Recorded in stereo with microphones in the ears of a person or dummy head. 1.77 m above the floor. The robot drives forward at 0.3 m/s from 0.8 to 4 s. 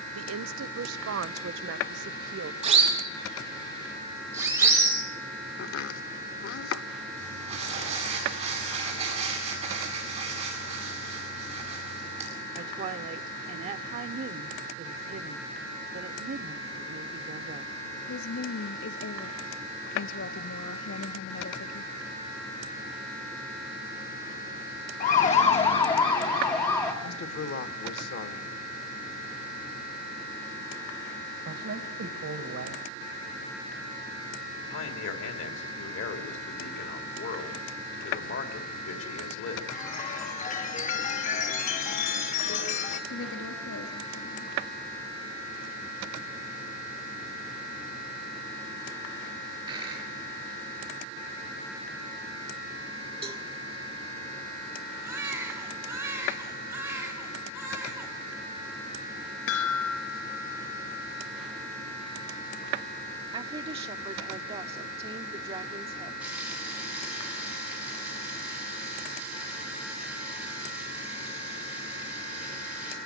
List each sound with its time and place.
0.1 s a woman speaking: 80° right, 1.0 m; by 2.5 s 60° right (ahead or behind), 1.1 m
2.6 s a siren: 40° right (ahead or behind), 5 m; by 5.0 s 15° right (ahead or behind), 7.5 m
5.6 s chopping: 65° left (ahead or behind), 0.9 m
7.2 s crumpling: 35° right (ahead or behind), 7.5 m
12.6 s a woman speaking: 45° right (ahead or behind), 1.0 m
18.1 s a woman speaking: 85° left, 2.5 m
25.0 s a siren: 35° left (ahead or behind), 2 m; by 26.9 s 10° left (ahead or behind), 5 m
27.0 s a man speaking: 55° left (ahead or behind), 1.8 m
31.4 s a woman speaking: 70° right (ahead or behind), 2 m
34.6 s a man speaking: 55° left (ahead or behind), 3.5 m
39.7 s a chime: 35° left (ahead or behind), 1.7 m
43.1 s a woman speaking: 85° left, 3.5 m
49.7 s a dropped coin: 30° right (ahead or behind), 9 m
53.2 s a cowbell: 30° right (ahead or behind), 1.2 m
55.0 s a baby crying: 15° right (ahead or behind), 6.5 m
59.5 s a chime: 80° left, 2.5 m
63.3 s a woman speaking: 35° right (ahead or behind), 1.2 m
66.2 s frying: 10° right (ahead or behind), 5 m